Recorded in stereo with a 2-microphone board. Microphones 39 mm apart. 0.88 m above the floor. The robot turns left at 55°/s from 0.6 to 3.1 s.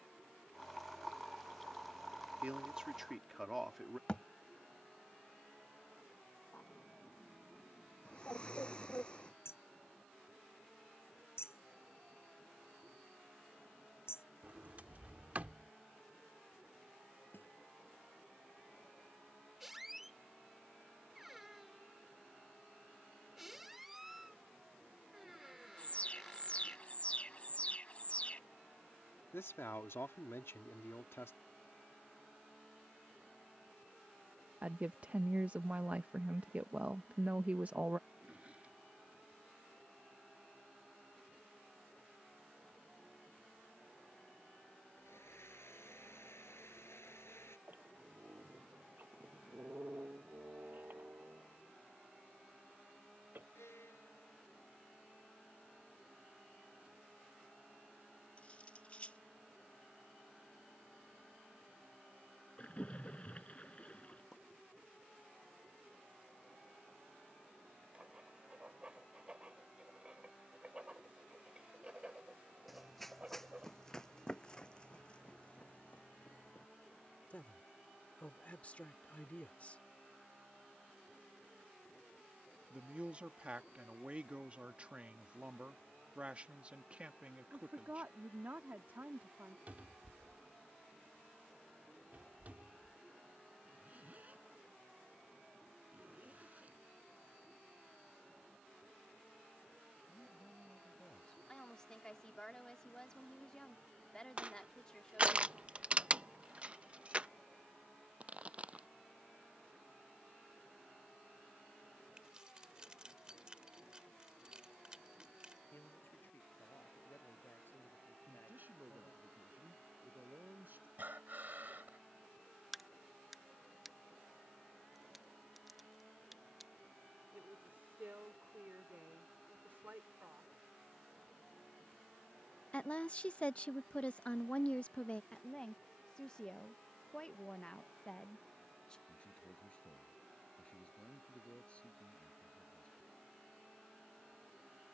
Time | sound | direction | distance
2.4 | a man speaking | 140° right | ?
4.1 | a thud | 30° left (ahead or behind) | ?
6.5 | a bird | 40° left (ahead or behind) | ?
8.1 | snoring | 25° left (ahead or behind) | ?
9.4 | hammering | 80° left | ?
14.4 | a sliding door | 40° right (ahead or behind) | ?
17.3 | a guitar | 60° left (ahead or behind) | ?
19.6 | a squeak | 5° right (ahead or behind) | ?
25.8 | an alarm | 30° left (ahead or behind) | ?
29.3 | a man speaking | 75° left (ahead or behind) | ?
34.6 | a woman speaking | 35° right (ahead or behind) | ?
38.1 | a drawer | 30° right (ahead or behind) | ?
45.0 | a blender | 85° left | ?
47.7 | a squeak | 50° right (ahead or behind) | ?
53.5 | a violin | 85° left | ?
58.4 | cutlery clinking | 30° left (ahead or behind) | ?
62.6 | a splash | 30° left (ahead or behind) | ?
64.3 | a pop | 10° left (ahead or behind) | ?
67.9 | writing | 25° right (ahead or behind) | ?
72.7 | running footsteps | centre (ahead or behind) | ?
77.3 | a man speaking | 35° left (ahead or behind) | ?
82.7 | a man speaking | 30° right (ahead or behind) | ?
87.5 | a woman speaking | 50° right (ahead or behind) | ?
89.7 | a cupboard door | 40° right (ahead or behind) | ?
93.6 | a zipper | 40° right (ahead or behind) | ?
100.1 | a man speaking | 20° left (ahead or behind) | ?
101.5 | a woman speaking | 20° left (ahead or behind) | ?
104.4 | crushing | 30° right (ahead or behind) | ?
108.2 | a pop | 30° right (ahead or behind) | ?
112.2 | keys jangling | 20° right (ahead or behind) | ?
115.7 | a man speaking | 60° left (ahead or behind) | ?
118.3 | a man speaking | 50° right (ahead or behind) | ?
121.0 | breathing | 50° right (ahead or behind) | ?
122.7 | a crack | centre (ahead or behind) | ?
127.3 | a woman speaking | 50° right (ahead or behind) | ?
132.7 | a woman speaking | 30° left (ahead or behind) | ?
135.3 | a woman speaking | 20° left (ahead or behind) | ?
139.1 | a man speaking | 30° left (ahead or behind) | ?